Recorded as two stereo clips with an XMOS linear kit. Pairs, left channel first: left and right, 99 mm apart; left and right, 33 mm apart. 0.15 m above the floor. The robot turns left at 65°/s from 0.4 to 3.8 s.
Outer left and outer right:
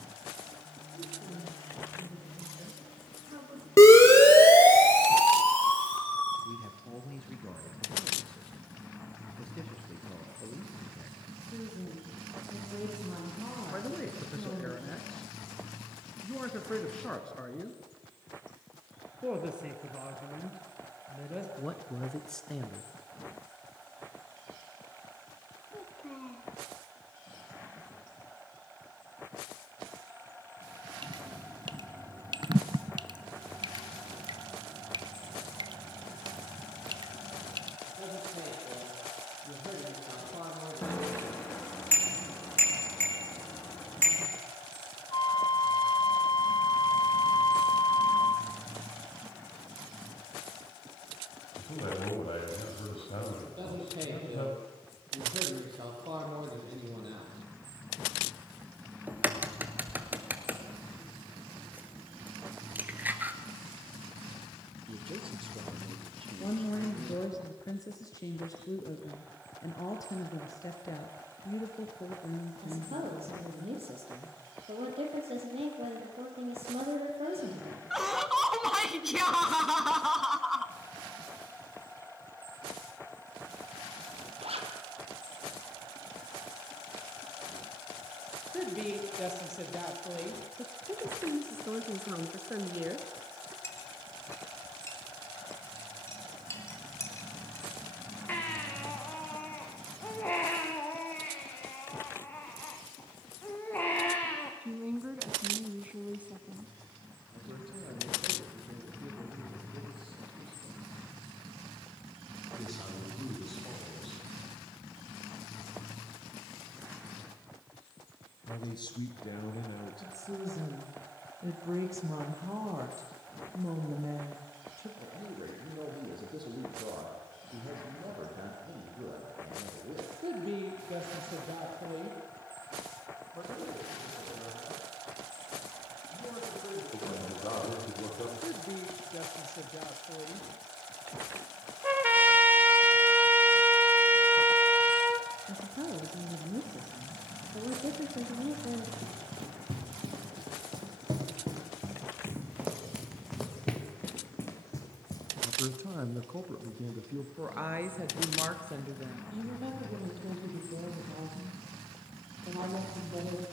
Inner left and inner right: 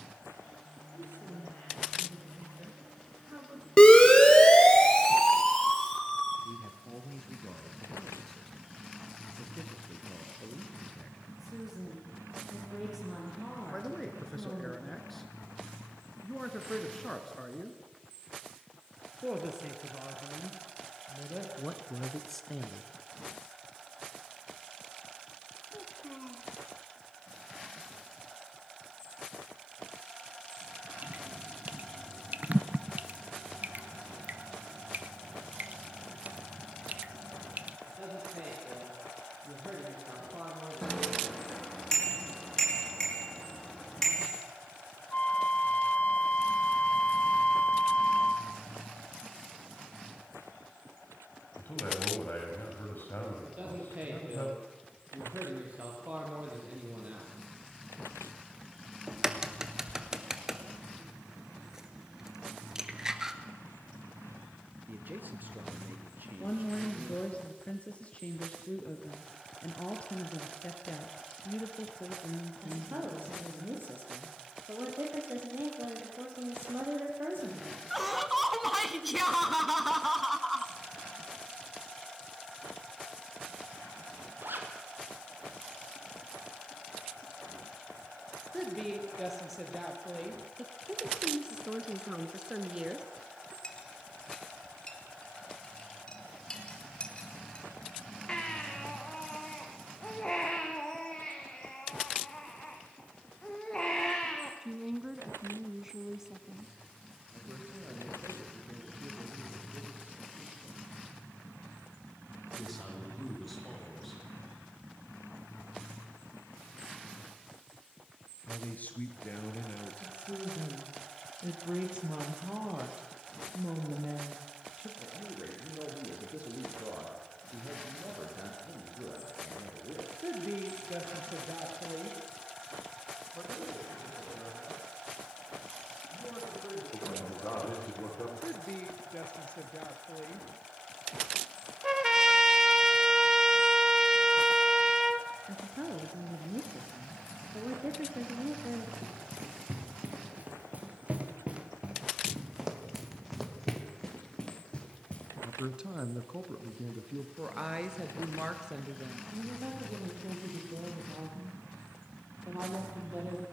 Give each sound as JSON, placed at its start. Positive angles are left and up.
{"t": 0.9, "sound": "a woman speaking", "azimuth_deg": 90, "distance_m": 9.5}
{"t": 3.8, "sound": "a siren", "side_deg": 30, "distance_m": 3.0}
{"t": 6.5, "sound": "a man speaking", "side_deg": 10, "distance_m": 2.0}
{"t": 11.3, "sound": "a woman speaking", "side_deg": -10, "distance_m": 7.5}
{"t": 13.7, "sound": "a man speaking", "side_deg": 10, "distance_m": 2.0}
{"t": 19.2, "sound": "a woman speaking", "side_deg": -10, "distance_m": 3.0}
{"t": 21.6, "sound": "a man speaking", "side_deg": 5, "distance_m": 1.6}
{"t": 25.7, "sound": "a child speaking", "side_deg": 10, "distance_m": 2.5}
{"t": 31.0, "sound": "dripping", "side_deg": -50, "distance_m": 0.5}
{"t": 37.9, "sound": "a man speaking", "side_deg": -50, "distance_m": 7.0}
{"t": 40.8, "sound": "a bicycle bell", "side_deg": 20, "distance_m": 5.0}
{"t": 45.1, "sound": "a flute", "side_deg": 50, "distance_m": 0.7}
{"t": 51.6, "sound": "a man speaking", "side_deg": 70, "distance_m": 6.5}
{"t": 53.5, "sound": "a man speaking", "side_deg": -45, "distance_m": 5.0}
{"t": 59.1, "sound": "a crack", "side_deg": -20, "distance_m": 1.7}
{"t": 64.9, "sound": "a man speaking", "side_deg": -65, "distance_m": 2.5}
{"t": 66.4, "sound": "a woman speaking", "side_deg": 35, "distance_m": 2.5}
{"t": 72.6, "sound": "a woman speaking", "side_deg": -75, "distance_m": 5.5}
{"t": 77.9, "sound": "laughter", "side_deg": 0, "distance_m": 1.2}
{"t": 84.4, "sound": "a zipper", "side_deg": -80, "distance_m": 2.0}
{"t": 88.5, "sound": "a woman speaking", "side_deg": -5, "distance_m": 4.0}
{"t": 90.6, "sound": "a woman speaking", "side_deg": -25, "distance_m": 1.6}
{"t": 93.6, "sound": "a clink", "side_deg": 30, "distance_m": 2.5}
{"t": 98.3, "sound": "a baby crying", "side_deg": 20, "distance_m": 3.5}
{"t": 104.6, "sound": "a woman speaking", "side_deg": -15, "distance_m": 1.1}
{"t": 107.3, "sound": "a man speaking", "side_deg": -60, "distance_m": 6.0}
{"t": 112.6, "sound": "a man speaking", "side_deg": 0, "distance_m": 7.5}
{"t": 118.5, "sound": "a man speaking", "side_deg": 45, "distance_m": 3.0}
{"t": 120.0, "sound": "a woman speaking", "side_deg": -30, "distance_m": 4.0}
{"t": 125.0, "sound": "a man speaking", "side_deg": -50, "distance_m": 5.0}
{"t": 130.2, "sound": "a woman speaking", "side_deg": -65, "distance_m": 3.0}
{"t": 133.3, "sound": "a man speaking", "side_deg": 25, "distance_m": 8.5}
{"t": 136.9, "sound": "a man speaking", "side_deg": 45, "distance_m": 8.0}
{"t": 138.4, "sound": "a woman speaking", "side_deg": 40, "distance_m": 2.0}
{"t": 141.8, "sound": "a trumpet", "side_deg": -20, "distance_m": 1.4}
{"t": 145.5, "sound": "a woman speaking", "side_deg": -50, "distance_m": 1.9}
{"t": 149.0, "sound": "running footsteps", "side_deg": -60, "distance_m": 4.0}
{"t": 155.4, "sound": "a man speaking", "side_deg": -25, "distance_m": 1.3}
{"t": 157.4, "sound": "a woman speaking", "side_deg": -20, "distance_m": 2.0}
{"t": 159.3, "sound": "a woman speaking", "side_deg": -65, "distance_m": 5.0}